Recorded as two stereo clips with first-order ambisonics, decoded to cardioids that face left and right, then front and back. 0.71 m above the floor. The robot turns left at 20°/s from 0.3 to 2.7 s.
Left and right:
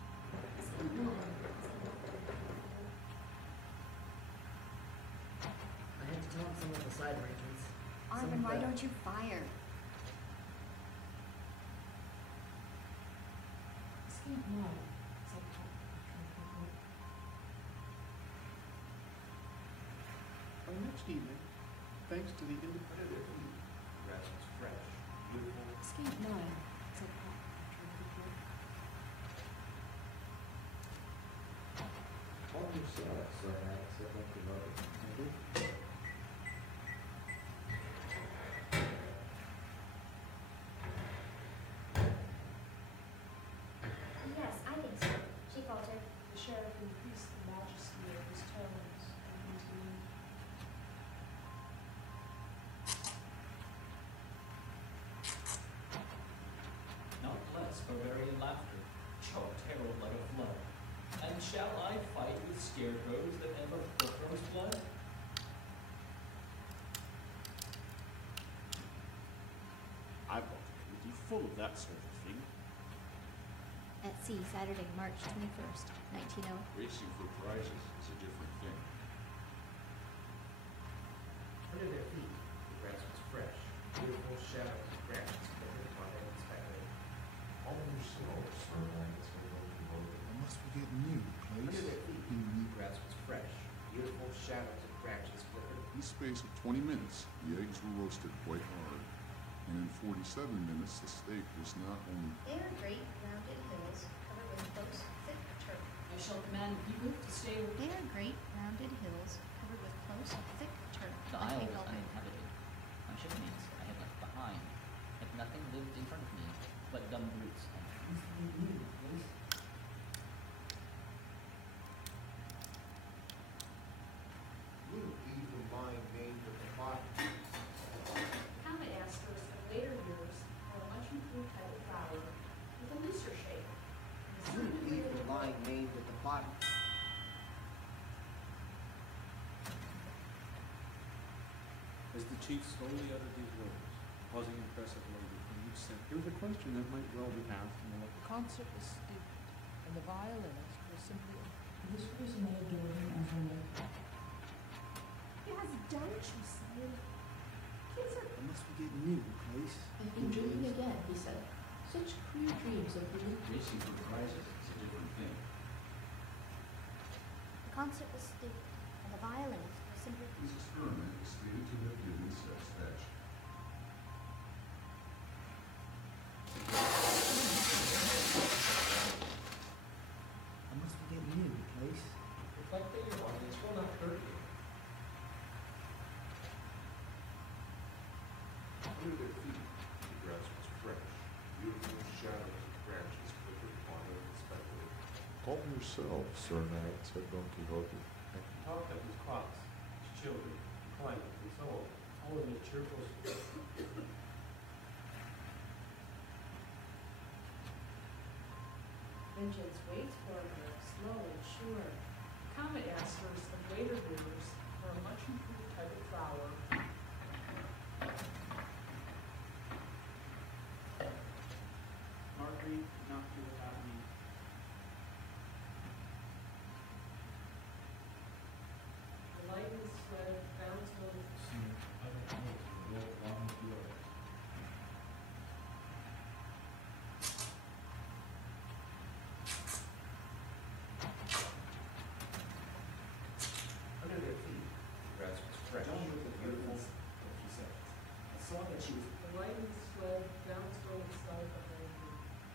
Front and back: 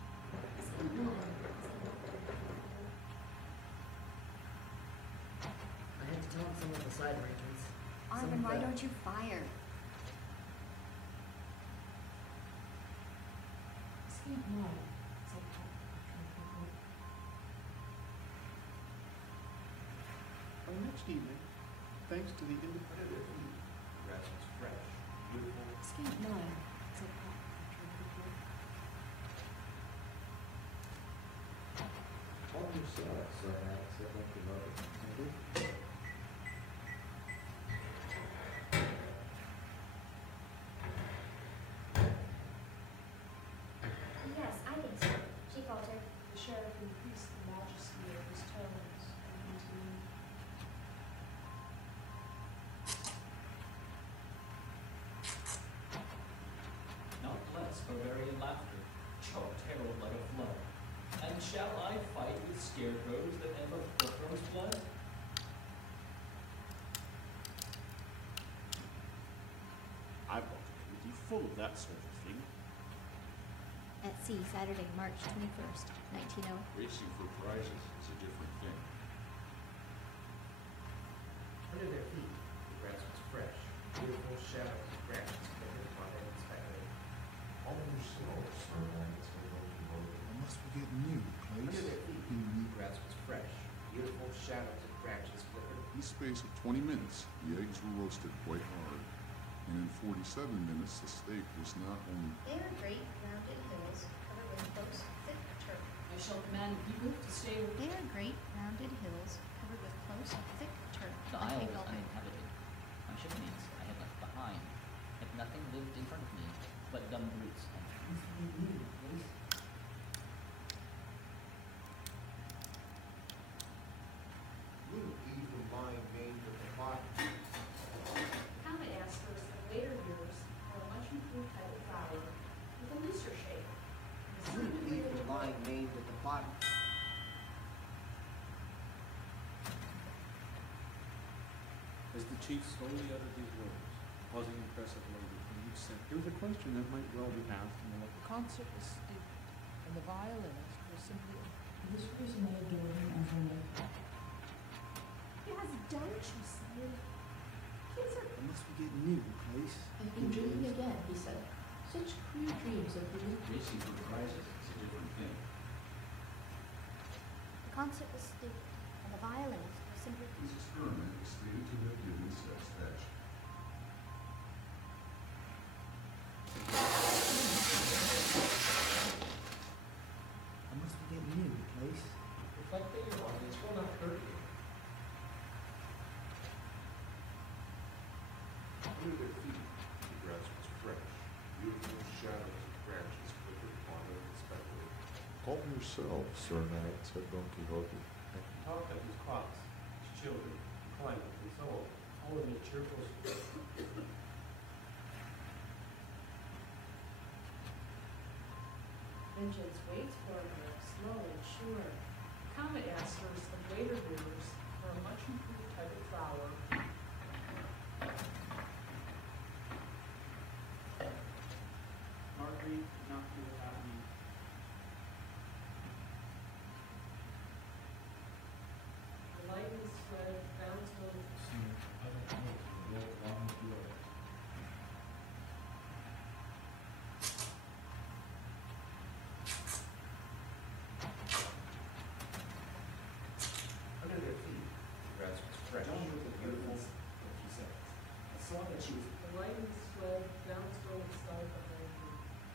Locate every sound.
0.6 s a woman speaking: 125° left, 5 m; by 2.9 s 85° left, 5 m
6.0 s a man speaking: 15° left, 2 m
8.1 s a woman speaking: 45° left, 1.1 m
14.1 s a woman speaking: 125° left, 3.5 m
20.7 s a man speaking: straight behind, 1.3 m
22.9 s a man speaking: 115° left, 4 m
25.8 s a woman speaking: 100° left, 1.3 m
30.8 s tearing paper: 110° left, 0.8 m
32.5 s a man speaking: 50° left, 1.6 m
35.5 s an alarm: 95° left, 2.5 m
37.7 s a cupboard door: 20° left, 1.7 m
44.2 s a woman speaking: 135° left, 2.5 m
46.3 s a woman speaking: 70° left, 3 m
52.9 s tearing paper: 105° left, 1.0 m
57.2 s a man speaking: 90° left, 3.5 m
64.0 s a crack: 20° right, 0.6 m
70.3 s a man speaking: 135° left, 0.9 m
74.0 s a woman speaking: 10° right, 0.6 m
76.7 s a man speaking: 10° left, 1.3 m
81.7 s a man speaking: 145° right, 3 m
87.6 s a man speaking: 160° left, 5 m
90.3 s a man speaking: 105° right, 0.8 m
91.7 s a man speaking: 140° left, 2 m
95.9 s a man speaking: 135° right, 0.5 m
102.4 s a woman speaking: 45° left, 3 m
106.1 s a woman speaking: 165° left, 5 m
107.8 s a woman speaking: 65° right, 0.7 m
111.3 s a man speaking: 50° right, 1.0 m
118.0 s a man speaking: 90° left, 4 m
119.5 s a crack: 145° right, 0.5 m
124.8 s a man speaking: straight behind, 2.5 m
127.2 s dishes clattering: 50° left, 3.5 m
128.5 s a woman speaking: 85° left, 5 m
134.5 s a man speaking: 110° left, 1.3 m
136.6 s a chime: 40° left, 2 m
142.1 s a man speaking: 105° left, 1.2 m
146.1 s a man speaking: 165° right, 0.8 m
148.2 s a woman speaking: 135° left, 0.6 m
151.8 s a woman speaking: 20° left, 4 m
155.5 s a woman speaking: 100° right, 0.9 m
158.4 s a man speaking: 170° right, 0.8 m
160.0 s a woman speaking: 85° left, 1.9 m
163.5 s a man speaking: 60° left, 5.5 m
167.7 s a woman speaking: 165° left, 1.0 m
170.4 s a man speaking: 65° left, 5.5 m
176.5 s tape being pulled: 130° left, 1.0 m
180.7 s a man speaking: 115° right, 0.8 m
182.6 s a man speaking: 90° left, 3.5 m
189.0 s a man speaking: 165° left, 1.8 m
195.4 s a man speaking: 85° right, 0.6 m
198.5 s a man speaking: straight behind, 3.5 m
203.2 s a cough: 25° left, 3 m
209.3 s a woman speaking: 170° right, 3 m
212.4 s a woman speaking: 145° left, 3.5 m
216.7 s typing on a keyboard: 105° left, 3 m
222.3 s a man speaking: 60° left, 3.5 m
229.3 s a woman speaking: 155° left, 5 m
231.4 s a man speaking: 35° left, 5 m
237.2 s tearing paper: 170° right, 1.9 m
244.0 s a man speaking: 40° left, 4.5 m
245.8 s a man speaking: 60° left, 5 m
249.2 s a woman speaking: 70° left, 5.5 m